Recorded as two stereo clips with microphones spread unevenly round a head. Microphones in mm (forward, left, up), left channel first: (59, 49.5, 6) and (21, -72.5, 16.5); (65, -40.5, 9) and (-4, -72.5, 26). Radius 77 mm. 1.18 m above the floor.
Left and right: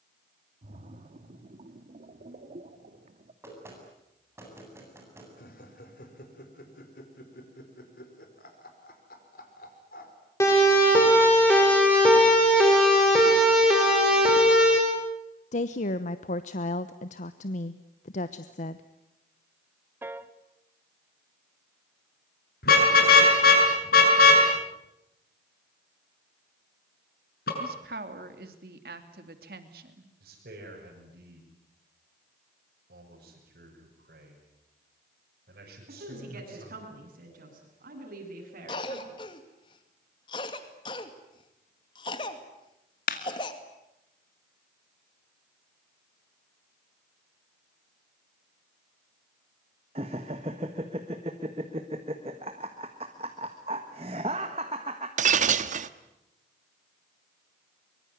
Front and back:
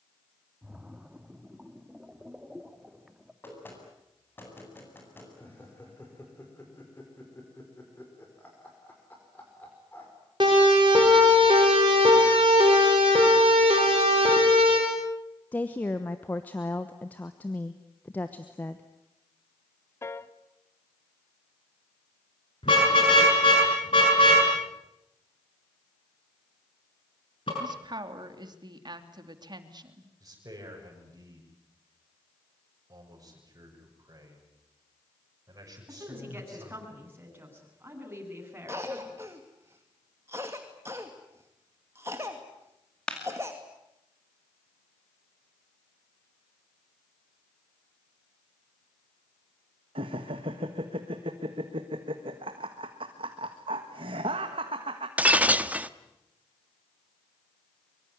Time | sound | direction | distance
0.6 | a splash | 75° right | 2 m
3.4 | knocking | 35° right | 8.5 m
5.4 | laughter | 100° left | 4.5 m
10.4 | a siren | 145° left | 5 m
15.5 | a woman speaking | 90° left | 0.9 m
20.0 | a piano | 35° right | 1.2 m
22.6 | a car horn | 75° left | 7 m
27.6 | a woman speaking | 125° right | 3 m
30.2 | a man speaking | 110° right | 6.5 m
35.9 | a woman speaking | 95° right | 9 m
38.7 | a cough | 130° left | 2.5 m
43.1 | a clap | 110° left | 2 m
50.0 | laughter | 165° right | 1.5 m
55.2 | breaking glass | 90° right | 1.1 m